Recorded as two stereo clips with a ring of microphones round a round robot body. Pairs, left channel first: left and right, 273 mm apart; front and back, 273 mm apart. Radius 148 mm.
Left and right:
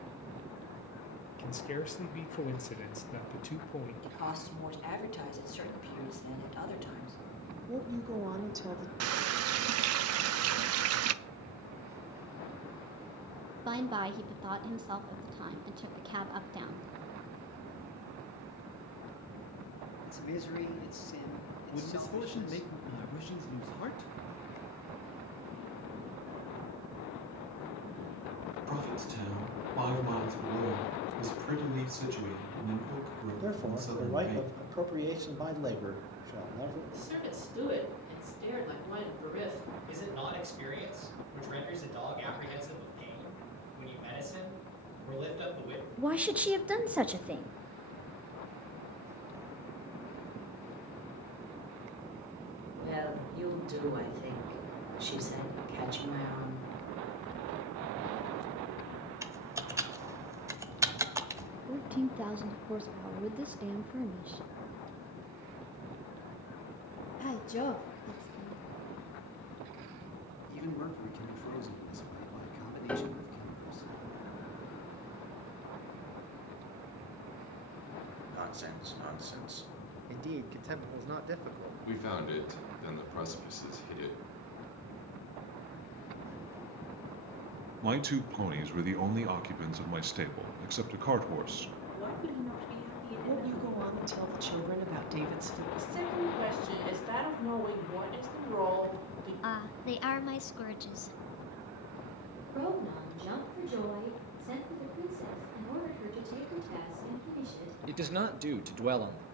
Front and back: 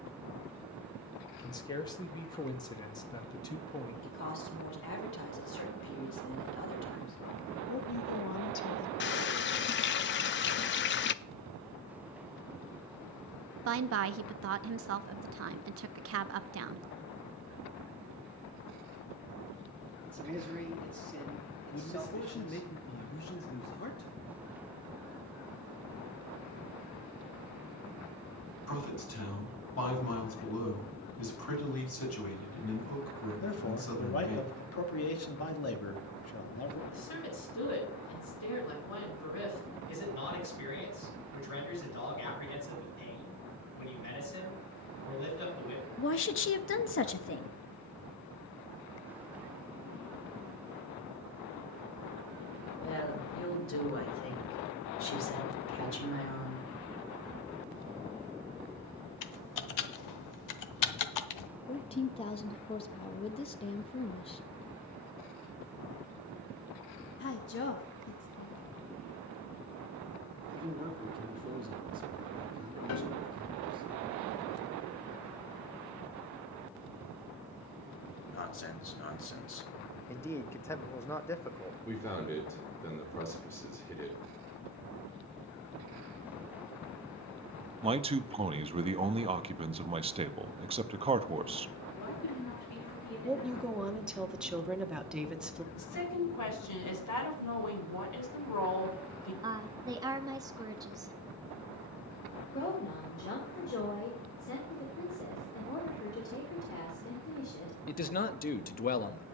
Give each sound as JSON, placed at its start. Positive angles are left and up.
{"t": 1.4, "sound": "a man speaking", "azimuth_deg": 60, "distance_m": 0.9}
{"t": 4.0, "sound": "a woman speaking", "azimuth_deg": 50, "distance_m": 2.5}
{"t": 7.7, "sound": "a woman speaking", "azimuth_deg": -15, "distance_m": 1.2}
{"t": 9.0, "sound": "a running tap", "azimuth_deg": -55, "distance_m": 0.5}
{"t": 13.7, "sound": "a woman speaking", "azimuth_deg": -160, "distance_m": 0.6}
{"t": 20.1, "sound": "a man speaking", "azimuth_deg": 85, "distance_m": 1.7}
{"t": 21.7, "sound": "a man speaking", "azimuth_deg": 55, "distance_m": 0.9}
{"t": 28.7, "sound": "a man speaking", "azimuth_deg": -35, "distance_m": 4.5}
{"t": 33.4, "sound": "a man speaking", "azimuth_deg": -15, "distance_m": 1.9}
{"t": 36.9, "sound": "a woman speaking", "azimuth_deg": -25, "distance_m": 7.5}
{"t": 39.9, "sound": "a man speaking", "azimuth_deg": -25, "distance_m": 8.0}
{"t": 46.0, "sound": "a woman speaking", "azimuth_deg": -5, "distance_m": 1.0}
{"t": 52.8, "sound": "a woman speaking", "azimuth_deg": -40, "distance_m": 3.5}
{"t": 59.2, "sound": "typing on a keyboard", "azimuth_deg": -10, "distance_m": 0.9}
{"t": 61.7, "sound": "a woman speaking", "azimuth_deg": -15, "distance_m": 0.8}
{"t": 67.2, "sound": "a woman speaking", "azimuth_deg": 35, "distance_m": 1.1}
{"t": 70.5, "sound": "a man speaking", "azimuth_deg": 105, "distance_m": 1.4}
{"t": 72.9, "sound": "a piano", "azimuth_deg": 5, "distance_m": 0.8}
{"t": 78.3, "sound": "a man speaking", "azimuth_deg": -40, "distance_m": 1.7}
{"t": 80.1, "sound": "a man speaking", "azimuth_deg": -75, "distance_m": 0.7}
{"t": 81.8, "sound": "a man speaking", "azimuth_deg": 80, "distance_m": 1.9}
{"t": 87.8, "sound": "a man speaking", "azimuth_deg": -120, "distance_m": 0.7}
{"t": 91.9, "sound": "a woman speaking", "azimuth_deg": -20, "distance_m": 7.5}
{"t": 93.2, "sound": "a woman speaking", "azimuth_deg": -95, "distance_m": 1.3}
{"t": 95.7, "sound": "a woman speaking", "azimuth_deg": -15, "distance_m": 3.5}
{"t": 99.4, "sound": "a woman speaking", "azimuth_deg": 105, "distance_m": 0.6}
{"t": 102.5, "sound": "a woman speaking", "azimuth_deg": -45, "distance_m": 3.0}
{"t": 107.9, "sound": "a man speaking", "azimuth_deg": -45, "distance_m": 0.7}